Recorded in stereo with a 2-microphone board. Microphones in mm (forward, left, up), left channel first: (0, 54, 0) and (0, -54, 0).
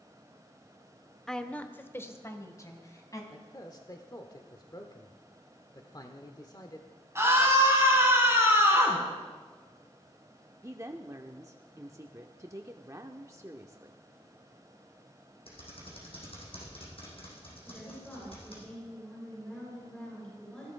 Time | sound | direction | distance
1.3 | a woman speaking | 5° left (ahead or behind) | 1.0 m
3.3 | a man speaking | 40° left (ahead or behind) | 1.2 m
7.2 | a scream | 25° right (ahead or behind) | 4 m
10.6 | a woman speaking | 30° right (ahead or behind) | 0.9 m
15.5 | typing on a keyboard | 60° left (ahead or behind) | 5 m
17.6 | a woman speaking | 15° left (ahead or behind) | 7 m